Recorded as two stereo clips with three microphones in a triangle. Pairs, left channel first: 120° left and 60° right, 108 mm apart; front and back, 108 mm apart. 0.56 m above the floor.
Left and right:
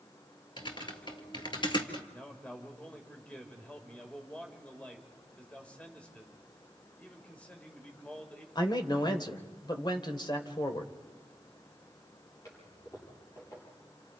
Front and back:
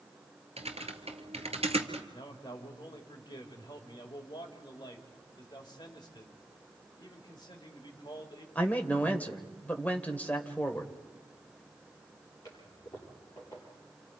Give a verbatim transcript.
Now if thou wilt only forgive and help me, I will walk in the light that thou sendest it, even consenting to be called a... I made no answer, but went and sat forward.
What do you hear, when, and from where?
0.6 s typing on a keyboard: 165° left, 2.0 m
2.1 s a man speaking: 40° left, 2.5 m
8.6 s a man speaking: 75° left, 2.0 m
12.4 s a toilet flushing: 60° left, 9 m